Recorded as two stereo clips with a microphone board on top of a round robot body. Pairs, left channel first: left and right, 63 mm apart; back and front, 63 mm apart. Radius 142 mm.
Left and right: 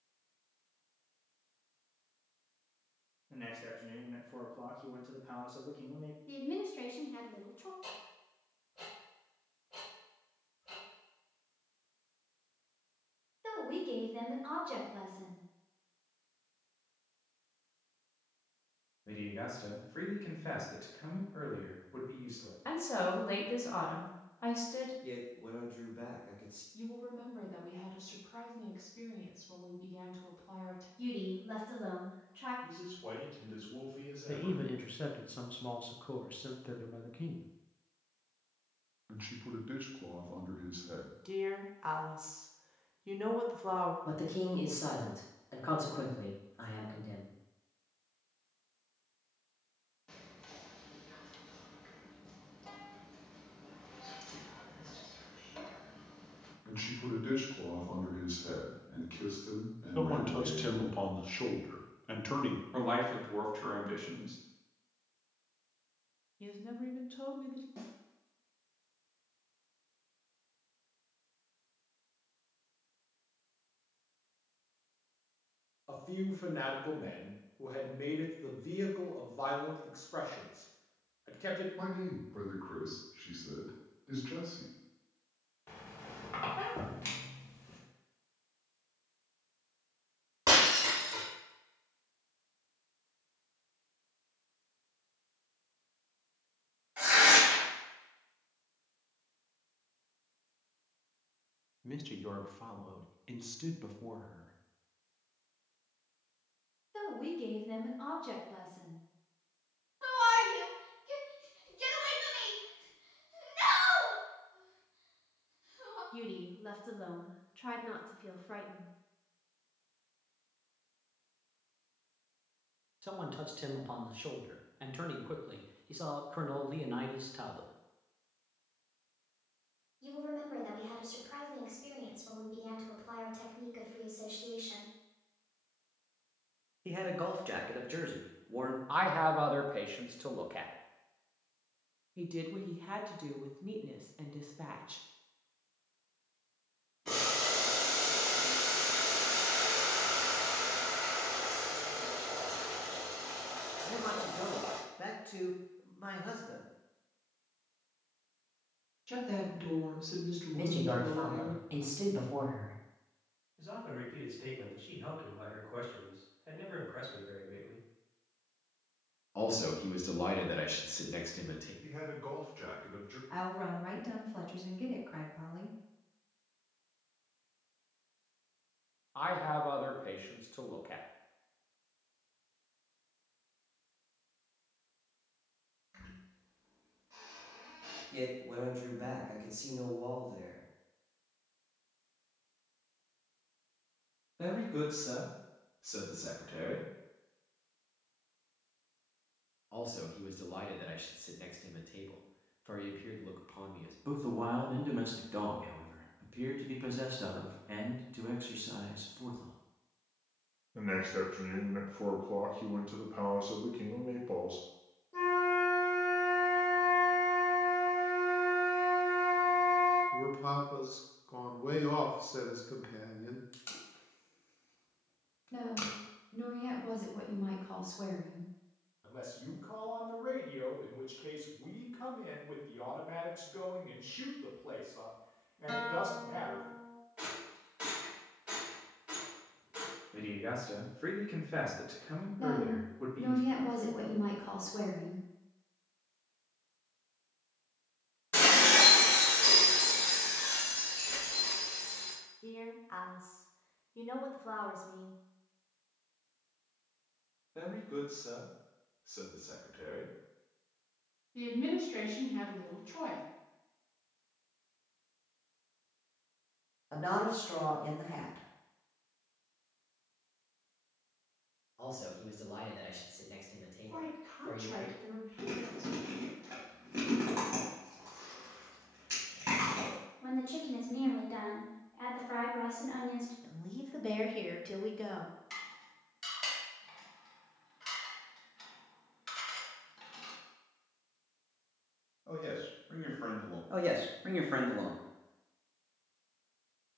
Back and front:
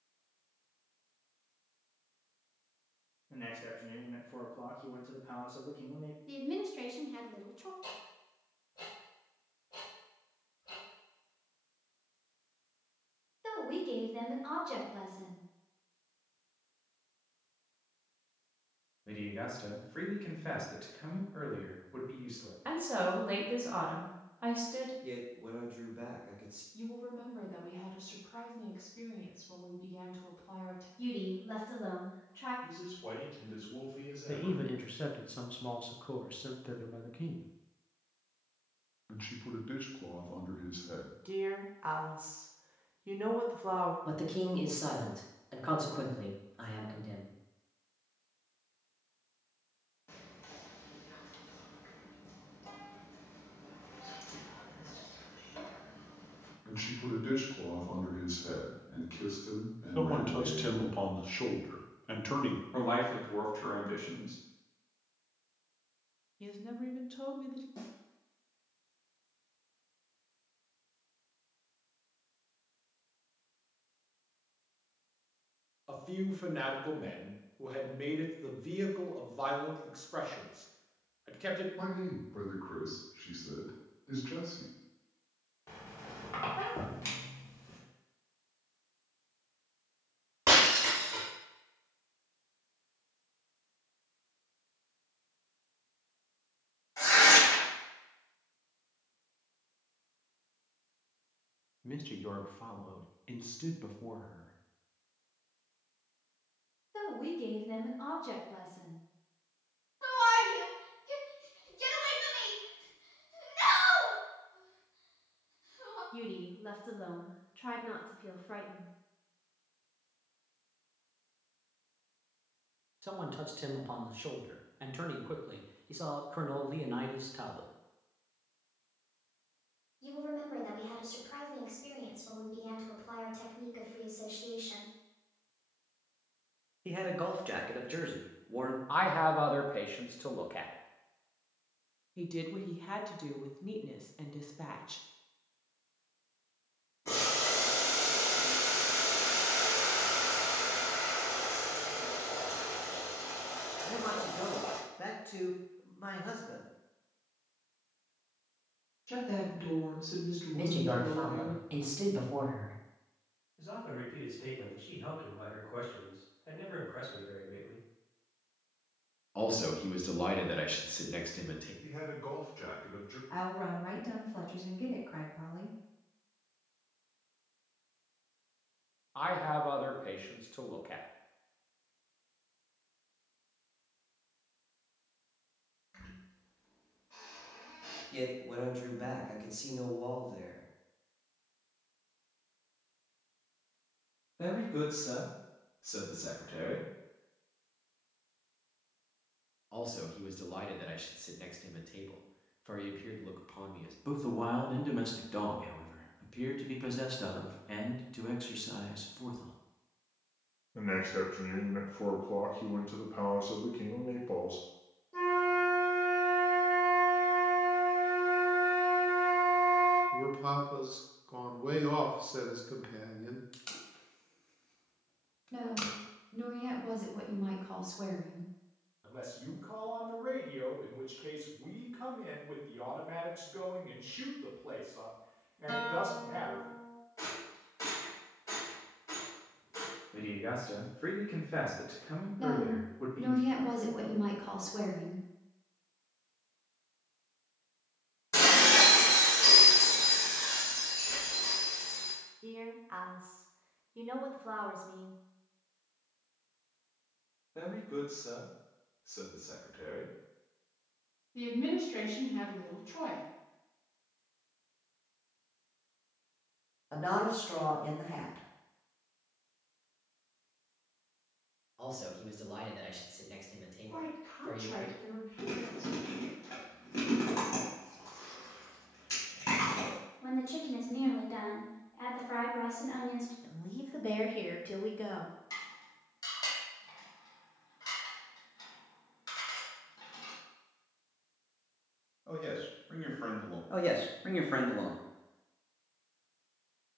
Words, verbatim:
The next afternoon, at four o'clock, he went to the palace of the king of Naples. The administration had little choice. So we gave them an object lesson. Lady Augusta freely confessed that coming earlier would be useless. And so, late this autumn, I stood. Yet when I drew back, I could see. You will remember that we had a surprising experience when we began to apply our. Te- Beauty, left alone, tried. He's as white and as wolfy as ever. They even intercepted some small succor sent thither by the king. And she put a dishcloth under his head. Dear Alice, you know what the flower. But the king is silent, and consequently, I am condemned. And she put a dishcloth under his head, and kissed him, and Someone ran touched away. him upon the shoulder, and turning. Her life had dwarfed her ambitions. He has never even told me that. A few fanatical men who had made it the vehicle of violent expressions had kept it. My name, Brother Chris, she said, is Jessie. Mister York followed and stood before her. So we gave them an object lesson. Who are you? Get, get away from me! No! Beauty, left alone, tried not to feel frightened. Someone touched him upon the shoulder, and turning quickly, he saw Colonel Leonidas Talbot. You will remember that we had a surprising experience when we began to apply our technique of free association. He had a golf jacket of jersey, worn. I have other patients to look at. He did what he had to do with neatness and dispatch. I want to go back to my husband. Shut that door, said Mister Mister York followed and stood before her. His often repeated statement that she helped him by her questions had never impressed me very greatly. Also, he was delighted that I should sit next to him and take. He had a golf jacket of jer- I'll run right down Fletcher's and get it, cried Polly. I have other patients to look at. Yet when I drew back, I could see no wall there. Very good, sir, said the secretary. Also, he was delighted that I should sit next to him at table, for he appeared to look upon me as. Both the wild and domestic dog, however, appeared to be possessed of and to exercise forethought. The next afternoon, at four o'clock, he went to the palace of the king of Naples. Your papa's gone way off, said his companion. No, nor yet was it what you might call swearing. Unless you call on the radio, in which case we come in with the automatics going and shoot the place up, and it doesn't matter. Lady Augusta freely confessed that coming no, earlier would be. Nor yet was it what you might call swearing. Dear Alice, you know what the flowers mean. Very good, sir, said the secretary. The administration had little choice. A knot of straw in the hat. Also, he was delighted that I should sit next to him at table. Quite contrite for a When the chicken is nearly done, add the fried rice and onions. And leave the bear here till we go. Oh yes, bring your friend along. Oh yes, bring your friend along.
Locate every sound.
3.3 s a man speaking: straight behind, 1.0 m
6.3 s a woman speaking: 80° left, 0.7 m
7.8 s ticking: 175° left, 1.4 m
13.4 s a woman speaking: 55° right, 1.2 m
19.1 s a man speaking: 105° left, 1.1 m
22.6 s a woman speaking: 55° left, 0.9 m
25.0 s a man speaking: 45° left, 0.8 m
26.7 s a woman speaking: 140° left, 1.6 m
31.0 s a woman speaking: 150° right, 1.6 m
32.6 s a man speaking: 145° left, 1.5 m
34.3 s a man speaking: 130° left, 0.6 m
39.1 s a man speaking: 135° right, 0.7 m
41.2 s a woman speaking: 25° right, 0.7 m
44.0 s a woman speaking: 105° left, 0.9 m
50.1 s whispering: 160° left, 0.9 m
56.6 s a man speaking: 145° left, 1.4 m
60.0 s a man speaking: 140° left, 0.7 m
62.7 s a man speaking: 170° right, 1.2 m
66.4 s a woman speaking: 115° left, 0.6 m
67.8 s a snare drum: 150° right, 1.1 m
75.9 s a man speaking: 80° left, 0.9 m
81.8 s a man speaking: 170° right, 2.0 m
85.7 s a squeak: 140° left, 1.0 m
90.5 s breaking glass: 50° right, 0.6 m
97.0 s tearing paper: 155° right, 1.7 m
101.8 s a woman speaking: 175° left, 0.6 m
106.9 s a woman speaking: 165° left, 0.8 m
110.0 s a shout: 150° right, 1.6 m
116.1 s a woman speaking: 150° left, 0.7 m
123.0 s a man speaking: 35° right, 0.7 m
130.0 s a woman speaking: 160° right, 1.7 m
136.8 s a man speaking: 50° right, 0.7 m
138.9 s a man speaking: 145° right, 0.6 m
142.2 s a woman speaking: 115° right, 0.7 m
147.1 s boiling: 170° left, 1.8 m
153.8 s a man speaking: 140° left, 0.8 m
159.1 s a woman speaking: 170° right, 1.8 m
160.5 s a woman speaking: 60° right, 1.2 m
163.6 s a man speaking: 160° right, 1.6 m
169.3 s a man speaking: 120° left, 0.7 m
171.8 s a man speaking: 155° right, 1.8 m
173.3 s a woman speaking: 175° right, 1.3 m
179.2 s a man speaking: 125° left, 0.7 m
185.9 s a squeak: 130° right, 0.5 m
188.1 s a man speaking: 95° right, 1.1 m
194.4 s a man speaking: 175° right, 1.4 m
199.7 s a man speaking: 120° left, 0.8 m
204.1 s a man speaking: 105° right, 0.7 m
210.8 s a man speaking: 150° right, 0.7 m
215.1 s a flute: 125° left, 1.4 m
220.1 s a man speaking: 60° left, 0.7 m
223.5 s tape being pulled: 110° left, 0.7 m
225.5 s a woman speaking: 60° left, 1.2 m
229.0 s a man speaking: 55° left, 1.1 m
235.7 s a guitar: straight behind, 1.2 m
237.2 s a rattle: 160° right, 2.0 m
240.1 s a man speaking: 165° left, 1.4 m
242.4 s a woman speaking: 80° left, 1.1 m
248.3 s dishes clattering: 145° left, 1.4 m
252.4 s a woman speaking: 55° left, 0.7 m
257.6 s a man speaking: 145° left, 1.8 m
261.4 s a woman speaking: 150° left, 1.5 m
266.9 s a woman speaking: 135° left, 1.5 m
271.8 s a man speaking: 85° left, 1.2 m
273.9 s a woman speaking: 150° right, 1.2 m
275.4 s chewing: 140° right, 0.9 m
280.2 s a woman speaking: 140° left, 1.6 m
283.4 s a woman speaking: 155° left, 0.8 m
285.5 s dishes clattering: 175° left, 0.9 m
292.3 s a man speaking: 100° left, 1.1 m
293.7 s a man speaking: 135° right, 0.8 m